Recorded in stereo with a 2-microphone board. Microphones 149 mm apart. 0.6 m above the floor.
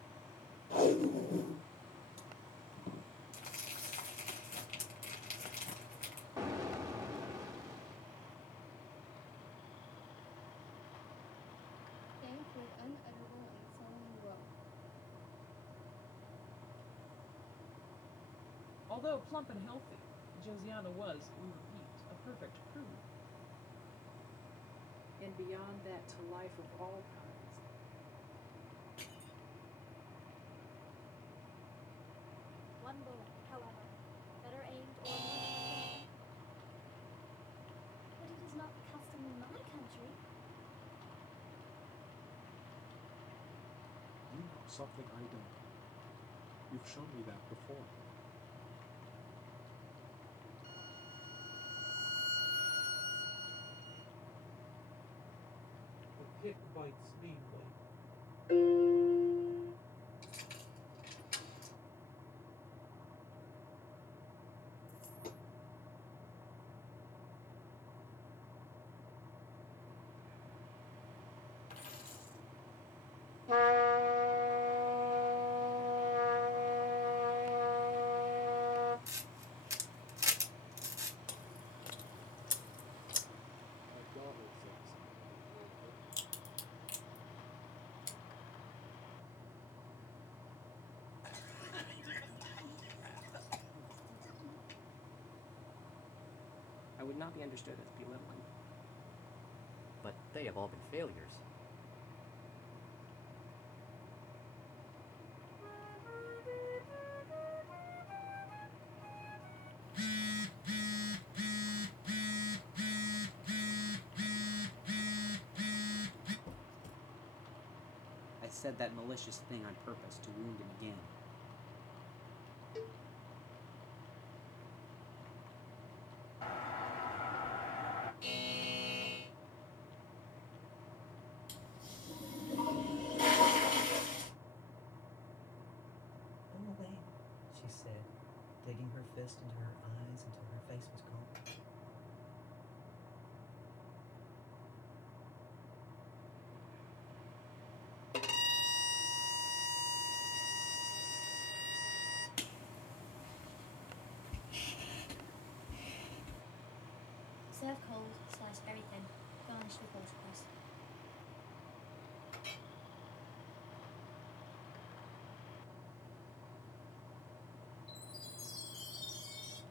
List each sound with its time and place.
0.7 s tape being pulled: 80° left, 3.5 m
3.3 s crumpling: 75° left (ahead or behind), 3.5 m
6.4 s an explosion: 25° right (ahead or behind), 0.8 m
12.2 s a woman speaking: 70° left (ahead or behind), 2.5 m
18.9 s a woman speaking: 25° left (ahead or behind), 1.0 m
25.2 s a woman speaking: 20° right (ahead or behind), 1.4 m
29.0 s crushing: 75° left (ahead or behind), 3 m
32.8 s a woman speaking: 10° right (ahead or behind), 0.9 m
35.0 s a buzzer: 45° right (ahead or behind), 1.9 m
38.2 s a woman speaking: 5° left (ahead or behind), 1.2 m
44.3 s a man speaking: 5° right (ahead or behind), 1.2 m
50.6 s a violin: 70° left (ahead or behind), 4 m
56.2 s a man speaking: 60° left (ahead or behind), 2 m
58.5 s a piano: 70° left (ahead or behind), 3 m
60.2 s keys jangling: 80° left, 3 m
64.9 s a dropped coin: 85° left, 3.5 m
71.7 s a dropped coin: 75° left (ahead or behind), 3 m
73.5 s a trumpet: 55° right (ahead or behind), 1.1 m
79.1 s a camera shutter: 20° right (ahead or behind), 0.9 m
81.3 s chewing: 65° left (ahead or behind), 0.7 m
83.9 s a man speaking: 55° right (ahead or behind), 1.1 m
86.1 s a crack: 25° left (ahead or behind), 1.0 m
91.2 s a cough: 15° left (ahead or behind), 0.9 m
97.0 s a man speaking: 20° left (ahead or behind), 0.6 m
100.0 s a man speaking: 15° left (ahead or behind), 0.6 m
105.6 s a flute: 5° left (ahead or behind), 1.1 m
109.8 s a phone buzzing: 75° right (ahead or behind), 1.0 m
116.5 s a squeak: 55° left (ahead or behind), 0.5 m
118.4 s a man speaking: 20° right (ahead or behind), 0.6 m
122.8 s a cowbell: centre (ahead or behind), 1.1 m
126.4 s a doorbell: 45° left (ahead or behind), 2 m
128.2 s a buzzer: 80° left, 3.5 m
131.5 s a toilet flushing: 75° left (ahead or behind), 2 m
136.5 s a man speaking: 45° left (ahead or behind), 1.5 m
141.3 s a clink: 80° left, 2 m
148.1 s a violin: 50° left (ahead or behind), 0.8 m
152.4 s writing: 75° left (ahead or behind), 2.0 m
157.5 s a woman speaking: 65° left (ahead or behind), 2.5 m
162.3 s a clink: 75° left (ahead or behind), 3 m
167.9 s a chime: 80° left, 4.5 m